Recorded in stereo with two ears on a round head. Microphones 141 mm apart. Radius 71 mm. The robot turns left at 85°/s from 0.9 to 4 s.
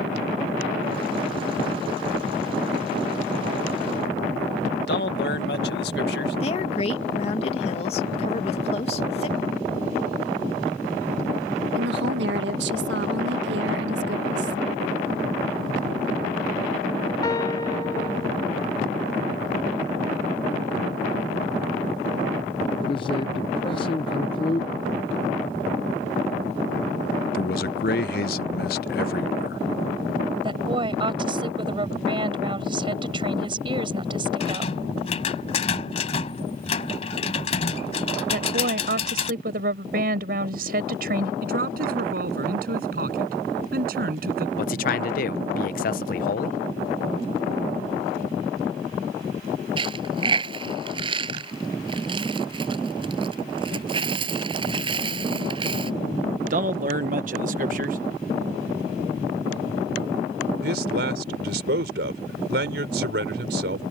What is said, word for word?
Donald learn much in the scriptures? They are great, rounded hills covered with close, thick... In the whole narrative, she saw only Pierre and his goodness. It is a depressing conclusion. There was a gray haze of mist everywhere. That boy ought to sleep with a rubber band around his head to train his ears not to stick out. That boy ought to sleep with a rubber band around his head to train him. He dropped his revolver into his pocket, then turned to the... What's he trying to do? Be excessively holy? Donald learn much of the scriptures? This last disposed of, Lanyard surrendered himself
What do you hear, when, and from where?
4.9 s a man speaking: 75° left (ahead or behind)
6.4 s a woman speaking: 40° left (ahead or behind)
11.8 s a woman speaking: 80° right
17.2 s a piano: 25° left (ahead or behind)
22.8 s a man speaking: 30° left (ahead or behind)
27.3 s a man speaking: 65° left (ahead or behind)
30.4 s a woman speaking: 35° right (ahead or behind)
34.4 s a rattle: 40° left (ahead or behind)
38.3 s a woman speaking: 65° right (ahead or behind)
41.4 s a man speaking: 65° right (ahead or behind)
44.6 s a man speaking: 60° left (ahead or behind)
49.8 s a dropped coin: 30° right (ahead or behind)
56.5 s a man speaking: 50° right (ahead or behind)
60.6 s a man speaking: 80° right